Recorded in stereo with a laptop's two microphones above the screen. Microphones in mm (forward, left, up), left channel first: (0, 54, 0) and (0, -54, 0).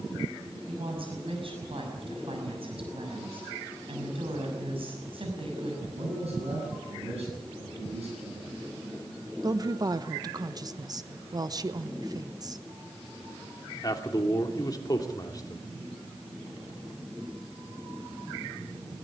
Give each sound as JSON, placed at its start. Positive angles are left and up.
{"t": 0.7, "sound": "a woman speaking", "side_deg": -55, "distance_m": 6.0}
{"t": 5.9, "sound": "a man speaking", "side_deg": -70, "distance_m": 9.0}
{"t": 9.4, "sound": "a woman speaking", "side_deg": -35, "distance_m": 1.1}
{"t": 13.8, "sound": "a man speaking", "side_deg": 35, "distance_m": 2.5}